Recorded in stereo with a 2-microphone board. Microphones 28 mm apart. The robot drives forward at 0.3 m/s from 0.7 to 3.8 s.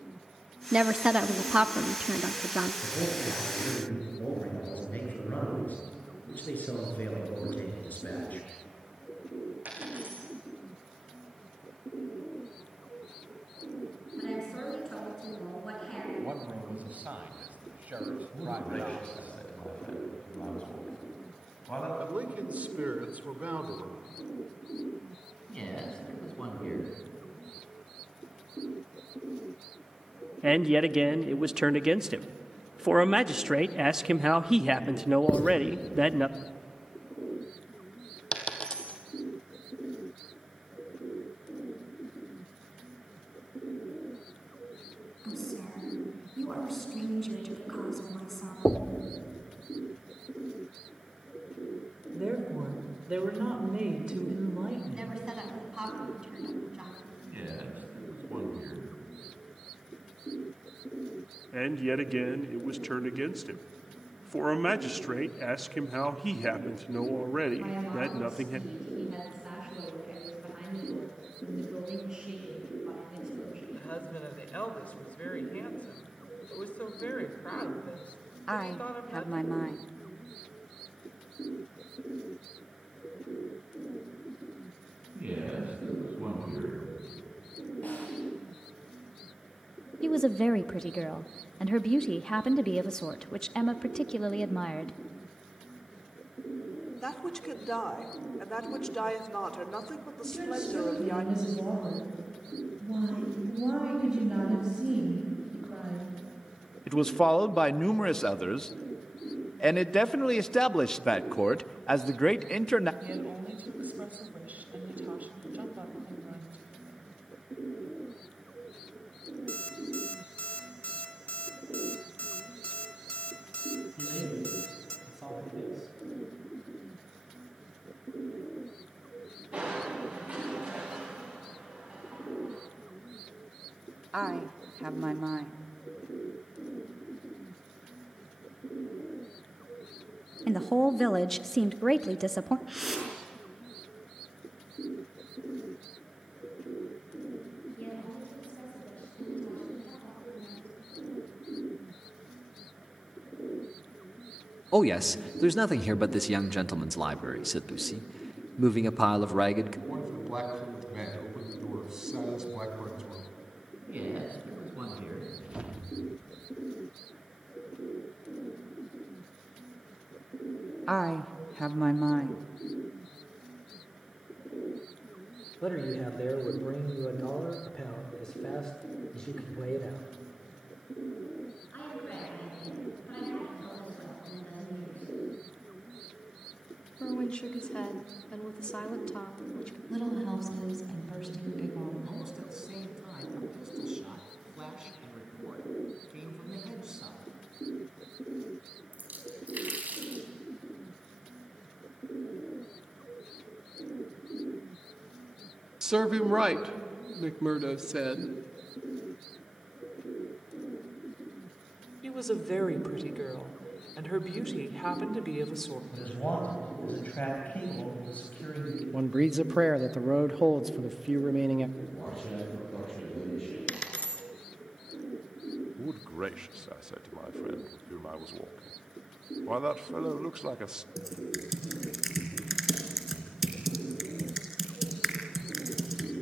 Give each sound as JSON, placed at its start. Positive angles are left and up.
{"t": 0.7, "sound": "a woman speaking", "side_deg": -35, "distance_m": 0.8}
{"t": 2.8, "sound": "a man speaking", "side_deg": 80, "distance_m": 8.0}
{"t": 9.7, "sound": "a dropped coin", "side_deg": -85, "distance_m": 9.0}
{"t": 14.2, "sound": "a woman speaking", "side_deg": 20, "distance_m": 6.0}
{"t": 16.2, "sound": "a man speaking", "side_deg": -70, "distance_m": 3.5}
{"t": 18.3, "sound": "a man speaking", "side_deg": 45, "distance_m": 5.0}
{"t": 22.0, "sound": "a man speaking", "side_deg": -65, "distance_m": 2.0}
{"t": 25.5, "sound": "a man speaking", "side_deg": 30, "distance_m": 5.5}
{"t": 30.4, "sound": "a man speaking", "side_deg": -25, "distance_m": 0.6}
{"t": 35.3, "sound": "writing", "side_deg": 55, "distance_m": 3.5}
{"t": 38.3, "sound": "a dropped coin", "side_deg": 40, "distance_m": 2.5}
{"t": 45.2, "sound": "a woman speaking", "side_deg": 10, "distance_m": 5.5}
{"t": 48.6, "sound": "knocking", "side_deg": 60, "distance_m": 1.3}
{"t": 52.1, "sound": "a woman speaking", "side_deg": -35, "distance_m": 2.5}
{"t": 54.9, "sound": "a woman speaking", "side_deg": -25, "distance_m": 6.0}
{"t": 57.3, "sound": "a man speaking", "side_deg": -75, "distance_m": 4.5}
{"t": 61.5, "sound": "a man speaking", "side_deg": 0, "distance_m": 0.9}
{"t": 67.6, "sound": "a woman speaking", "side_deg": -20, "distance_m": 6.0}
{"t": 73.8, "sound": "a woman speaking", "side_deg": 60, "distance_m": 2.5}
{"t": 78.5, "sound": "a woman speaking", "side_deg": 10, "distance_m": 0.8}
{"t": 85.2, "sound": "a man speaking", "side_deg": -55, "distance_m": 5.5}
{"t": 87.8, "sound": "a snare drum", "side_deg": 80, "distance_m": 9.0}
{"t": 90.0, "sound": "a woman speaking", "side_deg": 25, "distance_m": 0.6}
{"t": 97.0, "sound": "a woman speaking", "side_deg": 20, "distance_m": 1.7}
{"t": 100.2, "sound": "a woman speaking", "side_deg": -25, "distance_m": 4.5}
{"t": 106.9, "sound": "a man speaking", "side_deg": 20, "distance_m": 0.5}
{"t": 113.0, "sound": "a woman speaking", "side_deg": -75, "distance_m": 3.5}
{"t": 119.5, "sound": "an alarm clock", "side_deg": 65, "distance_m": 3.0}
{"t": 124.0, "sound": "a man speaking", "side_deg": -10, "distance_m": 4.0}
{"t": 129.5, "sound": "crushing", "side_deg": -40, "distance_m": 9.0}
{"t": 134.1, "sound": "a woman speaking", "side_deg": -25, "distance_m": 1.0}
{"t": 140.5, "sound": "a woman speaking", "side_deg": 10, "distance_m": 0.5}
{"t": 142.7, "sound": "a whoosh", "side_deg": -5, "distance_m": 6.5}
{"t": 147.8, "sound": "a woman speaking", "side_deg": 65, "distance_m": 10.0}
{"t": 154.7, "sound": "a man speaking", "side_deg": -5, "distance_m": 0.7}
{"t": 159.9, "sound": "a man speaking", "side_deg": -15, "distance_m": 4.0}
{"t": 163.9, "sound": "a man speaking", "side_deg": -65, "distance_m": 5.5}
{"t": 165.4, "sound": "a whoosh", "side_deg": -40, "distance_m": 0.8}
{"t": 170.9, "sound": "a woman speaking", "side_deg": 5, "distance_m": 0.6}
{"t": 175.6, "sound": "a man speaking", "side_deg": 30, "distance_m": 1.6}
{"t": 181.7, "sound": "a woman speaking", "side_deg": 75, "distance_m": 8.0}
{"t": 187.0, "sound": "a woman speaking", "side_deg": 35, "distance_m": 1.5}
{"t": 189.9, "sound": "a woman speaking", "side_deg": 5, "distance_m": 5.0}
{"t": 192.0, "sound": "a man speaking", "side_deg": -20, "distance_m": 4.5}
{"t": 198.9, "sound": "a splash", "side_deg": -80, "distance_m": 4.0}
{"t": 205.8, "sound": "a woman speaking", "side_deg": -25, "distance_m": 0.9}
{"t": 212.0, "sound": "a woman speaking", "side_deg": 10, "distance_m": 1.9}
{"t": 215.9, "sound": "a man speaking", "side_deg": 65, "distance_m": 4.0}
{"t": 218.9, "sound": "a man speaking", "side_deg": -15, "distance_m": 0.6}
{"t": 221.8, "sound": "a man speaking", "side_deg": 30, "distance_m": 9.0}
{"t": 223.7, "sound": "a dropped coin", "side_deg": 60, "distance_m": 1.9}
{"t": 225.8, "sound": "a man speaking", "side_deg": -30, "distance_m": 0.6}
{"t": 231.0, "sound": "typing on a keyboard", "side_deg": -10, "distance_m": 2.5}